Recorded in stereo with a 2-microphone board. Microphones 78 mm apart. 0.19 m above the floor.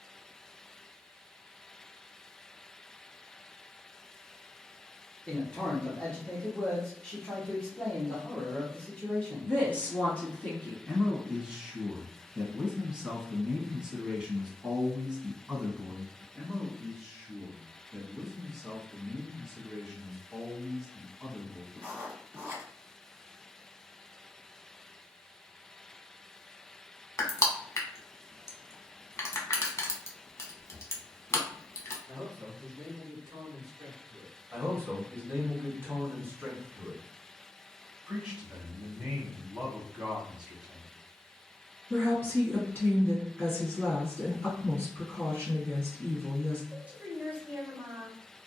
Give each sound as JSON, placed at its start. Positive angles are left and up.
{"t": 5.3, "sound": "a man speaking", "side_deg": 15, "distance_m": 1.0}
{"t": 9.4, "sound": "a woman speaking", "side_deg": 20, "distance_m": 1.4}
{"t": 10.9, "sound": "a man speaking", "side_deg": -10, "distance_m": 1.2}
{"t": 16.4, "sound": "a man speaking", "side_deg": 0, "distance_m": 1.2}
{"t": 21.8, "sound": "writing", "side_deg": -30, "distance_m": 1.7}
{"t": 27.2, "sound": "crushing", "side_deg": 40, "distance_m": 0.7}
{"t": 32.1, "sound": "a man speaking", "side_deg": -40, "distance_m": 1.2}
{"t": 34.5, "sound": "a man speaking", "side_deg": -30, "distance_m": 1.4}
{"t": 38.1, "sound": "a man speaking", "side_deg": -10, "distance_m": 1.0}
{"t": 41.9, "sound": "a woman speaking", "side_deg": 25, "distance_m": 1.4}
{"t": 46.7, "sound": "a woman speaking", "side_deg": -20, "distance_m": 1.0}